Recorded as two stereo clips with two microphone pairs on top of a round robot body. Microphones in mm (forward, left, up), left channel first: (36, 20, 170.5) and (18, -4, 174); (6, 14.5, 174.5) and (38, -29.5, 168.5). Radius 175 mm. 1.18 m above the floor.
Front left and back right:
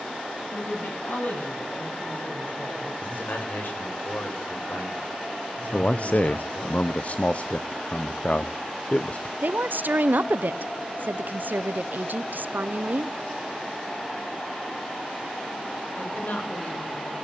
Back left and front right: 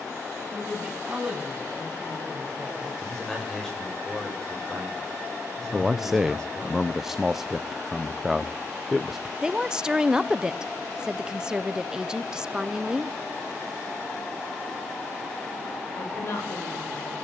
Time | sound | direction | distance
0.5 | a woman speaking | 25° left | 10 m
3.0 | a man speaking | 40° left | 7.5 m
5.7 | a man speaking | 25° left | 0.9 m
9.4 | a woman speaking | 125° right | 1.0 m
16.0 | a woman speaking | 90° left | 8 m